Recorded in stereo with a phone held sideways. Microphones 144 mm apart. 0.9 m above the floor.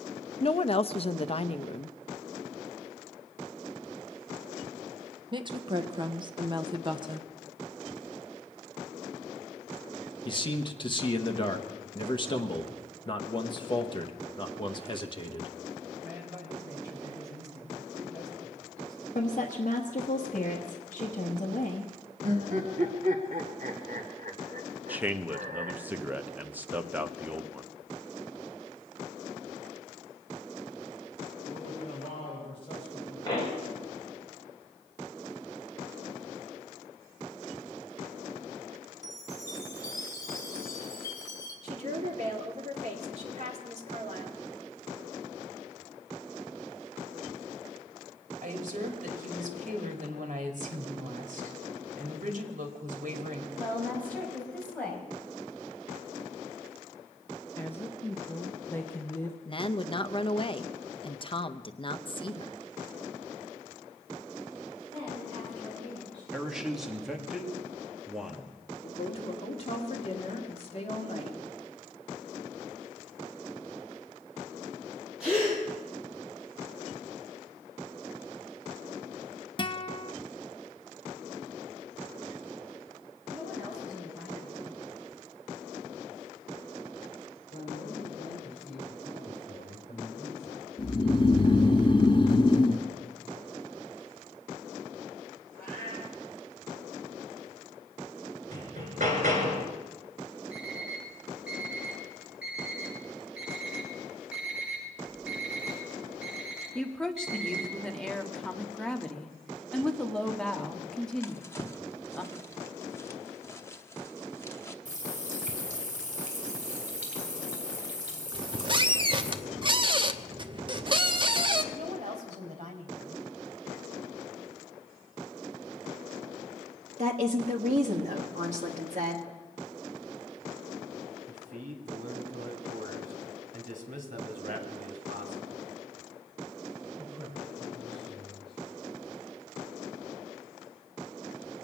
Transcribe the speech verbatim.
No one else was in the dining room. Mix with breadcrumbs and melted butter. He seemed to see in the dark, never stumbled, not once faltered, not once hesitated. From such masterful spirits, she turns away. Shane lit another cigarette and stubbed out the old one. She drew her veil over her face and she passed Miss Carlyle. I observed that he was paler than when I had seen him last, and the rigid look was wavering. Well, Master, this way. As a people, they can live. Nan would not run away, and Tom did not see her. Parishes infected? One. Go to a hotel for dinner and stay all night. He approached the youth with an air of comic gravity, and with a low bow, continued. Huh? No one else was in the dining room. That isn't the reason, though, Orange looked and said. Feed the learned correct words, and dismiss them as rapidly as possible.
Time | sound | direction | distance
0.4 | a woman speaking | 45° left (ahead or behind) | 0.5 m
5.3 | a woman speaking | 35° right (ahead or behind) | 0.9 m
10.2 | a man speaking | 35° left (ahead or behind) | 1.1 m
16.0 | a man speaking | 20° right (ahead or behind) | 3 m
19.1 | a woman speaking | 60° left (ahead or behind) | 1.2 m
22.2 | laughter | 60° right (ahead or behind) | 1.8 m
24.9 | a man speaking | 10° right (ahead or behind) | 0.7 m
31.4 | a man speaking | 40° left (ahead or behind) | 5 m
33.2 | a pop | 30° left (ahead or behind) | 3.5 m
39.0 | a chime | 25° left (ahead or behind) | 3.5 m
41.6 | a woman speaking | 50° right (ahead or behind) | 2.5 m
48.4 | a woman speaking | 60° right (ahead or behind) | 2.5 m
53.6 | a woman speaking | 10° left (ahead or behind) | 5.5 m
57.6 | a woman speaking | 15° left (ahead or behind) | 0.9 m
59.5 | a woman speaking | 40° left (ahead or behind) | 0.7 m
64.9 | a woman speaking | 30° right (ahead or behind) | 8.5 m
66.3 | a man speaking | 5° right (ahead or behind) | 1.7 m
68.8 | a woman speaking | 45° left (ahead or behind) | 2.5 m
75.2 | a gasp | 5° right (ahead or behind) | 9 m
79.6 | a guitar | 35° left (ahead or behind) | 0.6 m
83.3 | a woman speaking | 5° right (ahead or behind) | 6.5 m
87.5 | a man speaking | 65° left (ahead or behind) | 2.5 m
90.8 | snoring | 35° left (ahead or behind) | 0.8 m
95.5 | a cat meowing | 10° left (ahead or behind) | 7.5 m
98.5 | hammering | 60° right (ahead or behind) | 4 m
100.5 | an alarm clock | 10° right (ahead or behind) | 10 m
106.8 | a woman speaking | 5° left (ahead or behind) | 1.3 m
111.2 | a drawer | 20° left (ahead or behind) | 0.8 m
114.8 | a running tap | 55° right (ahead or behind) | 4 m
118.3 | a squeak | 35° right (ahead or behind) | 0.7 m
121.7 | a woman speaking | 55° right (ahead or behind) | 4 m
127.0 | a woman speaking | 50° right (ahead or behind) | 1.7 m
131.3 | a man speaking | 60° right (ahead or behind) | 3 m
137.0 | a man speaking | centre (ahead or behind) | 3.5 m